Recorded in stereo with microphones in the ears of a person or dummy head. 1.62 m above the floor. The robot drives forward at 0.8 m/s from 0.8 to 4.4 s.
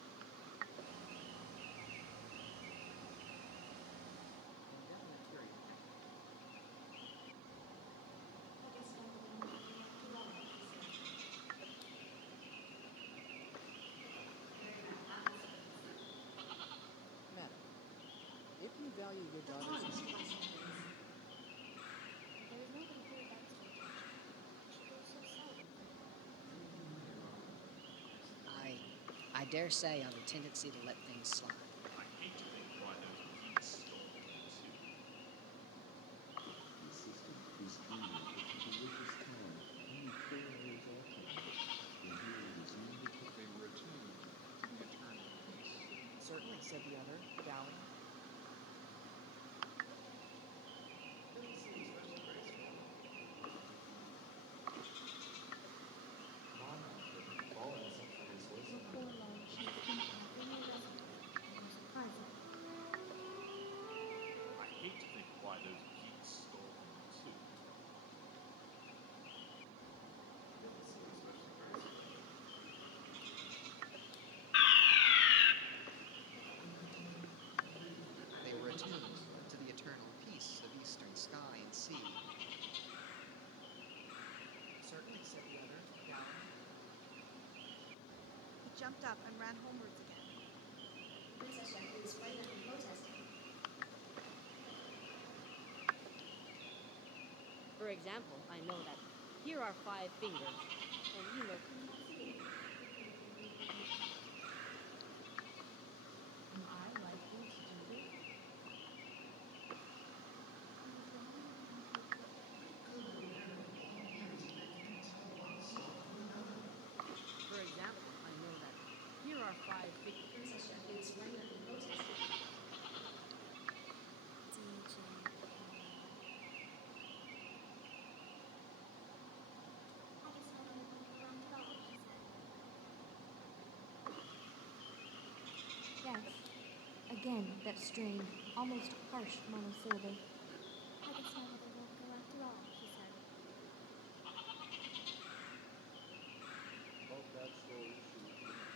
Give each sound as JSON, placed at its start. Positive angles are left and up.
{"t": 4.7, "sound": "a man speaking", "side_deg": 90, "distance_m": 1.4}
{"t": 8.6, "sound": "a woman speaking", "side_deg": 40, "distance_m": 6.0}
{"t": 14.4, "sound": "a woman speaking", "side_deg": 85, "distance_m": 6.5}
{"t": 17.3, "sound": "a man speaking", "side_deg": 20, "distance_m": 0.5}
{"t": 19.5, "sound": "a woman speaking", "side_deg": -75, "distance_m": 5.0}
{"t": 22.4, "sound": "a woman speaking", "side_deg": -30, "distance_m": 1.5}
{"t": 26.4, "sound": "a man speaking", "side_deg": 65, "distance_m": 9.5}
{"t": 28.5, "sound": "a man speaking", "side_deg": -45, "distance_m": 0.6}
{"t": 31.9, "sound": "a man speaking", "side_deg": -85, "distance_m": 3.5}
{"t": 36.8, "sound": "a man speaking", "side_deg": 60, "distance_m": 1.3}
{"t": 43.4, "sound": "a man speaking", "side_deg": -5, "distance_m": 2.5}
{"t": 46.2, "sound": "a man speaking", "side_deg": -30, "distance_m": 1.0}
{"t": 51.3, "sound": "a man speaking", "side_deg": -60, "distance_m": 5.0}
{"t": 56.5, "sound": "a man speaking", "side_deg": -15, "distance_m": 4.5}
{"t": 58.7, "sound": "a woman speaking", "side_deg": 25, "distance_m": 0.8}
{"t": 60.1, "sound": "a woman speaking", "side_deg": 75, "distance_m": 2.5}
{"t": 62.3, "sound": "a flute", "side_deg": 55, "distance_m": 8.5}
{"t": 64.5, "sound": "a man speaking", "side_deg": -25, "distance_m": 1.4}
{"t": 70.6, "sound": "a man speaking", "side_deg": 85, "distance_m": 6.0}
{"t": 74.5, "sound": "a fire alarm", "side_deg": 60, "distance_m": 1.2}
{"t": 76.6, "sound": "a woman speaking", "side_deg": 85, "distance_m": 6.5}
{"t": 78.4, "sound": "a man speaking", "side_deg": -85, "distance_m": 1.4}
{"t": 84.8, "sound": "a man speaking", "side_deg": -65, "distance_m": 1.8}
{"t": 88.7, "sound": "a woman speaking", "side_deg": -75, "distance_m": 0.6}
{"t": 91.3, "sound": "a woman speaking", "side_deg": 20, "distance_m": 6.5}
{"t": 97.8, "sound": "a man speaking", "side_deg": 0, "distance_m": 0.7}
{"t": 101.7, "sound": "a woman speaking", "side_deg": 40, "distance_m": 6.0}
{"t": 106.5, "sound": "a woman speaking", "side_deg": -75, "distance_m": 1.7}
{"t": 110.8, "sound": "a woman speaking", "side_deg": -80, "distance_m": 2.5}
{"t": 112.5, "sound": "a man speaking", "side_deg": 85, "distance_m": 9.5}
{"t": 117.5, "sound": "a man speaking", "side_deg": -60, "distance_m": 0.8}
{"t": 120.2, "sound": "a woman speaking", "side_deg": 35, "distance_m": 8.0}
{"t": 124.5, "sound": "a woman speaking", "side_deg": -65, "distance_m": 1.1}
{"t": 130.2, "sound": "a woman speaking", "side_deg": -75, "distance_m": 5.0}
{"t": 136.0, "sound": "a woman speaking", "side_deg": -15, "distance_m": 1.4}
{"t": 141.1, "sound": "a woman speaking", "side_deg": 45, "distance_m": 1.0}
{"t": 147.0, "sound": "a man speaking", "side_deg": -10, "distance_m": 1.2}